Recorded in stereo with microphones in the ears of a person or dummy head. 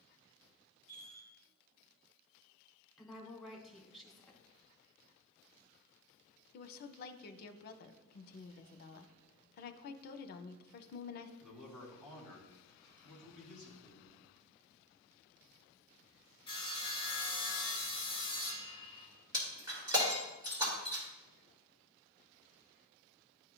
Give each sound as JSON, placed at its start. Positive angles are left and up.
{"t": 0.9, "sound": "a chime", "side_deg": -30, "distance_m": 3.0}
{"t": 3.0, "sound": "a woman speaking", "side_deg": -5, "distance_m": 1.0}
{"t": 6.5, "sound": "a woman speaking", "side_deg": 55, "distance_m": 0.5}
{"t": 11.4, "sound": "a man speaking", "side_deg": 0, "distance_m": 2.0}
{"t": 16.5, "sound": "sawing", "side_deg": 30, "distance_m": 1.5}
{"t": 19.3, "sound": "breaking glass", "side_deg": -15, "distance_m": 1.6}